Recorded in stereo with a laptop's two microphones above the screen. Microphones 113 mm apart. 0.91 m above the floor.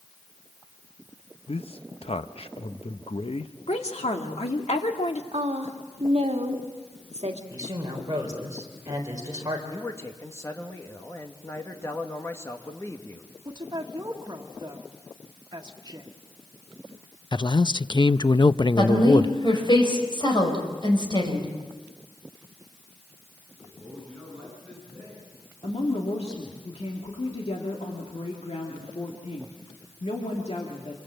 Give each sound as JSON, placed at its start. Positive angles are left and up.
{"t": 1.5, "sound": "a man speaking", "side_deg": 55, "distance_m": 0.8}
{"t": 3.7, "sound": "a woman speaking", "side_deg": 75, "distance_m": 2.0}
{"t": 5.3, "sound": "a woman speaking", "side_deg": -70, "distance_m": 2.0}
{"t": 7.5, "sound": "a woman speaking", "side_deg": -30, "distance_m": 4.0}
{"t": 9.7, "sound": "a man speaking", "side_deg": 25, "distance_m": 1.3}
{"t": 13.4, "sound": "a woman speaking", "side_deg": -40, "distance_m": 1.5}
{"t": 17.3, "sound": "a man speaking", "side_deg": 40, "distance_m": 0.5}
{"t": 18.8, "sound": "a woman speaking", "side_deg": 40, "distance_m": 4.0}
{"t": 23.6, "sound": "a man speaking", "side_deg": 0, "distance_m": 9.5}
{"t": 25.6, "sound": "a woman speaking", "side_deg": 65, "distance_m": 2.5}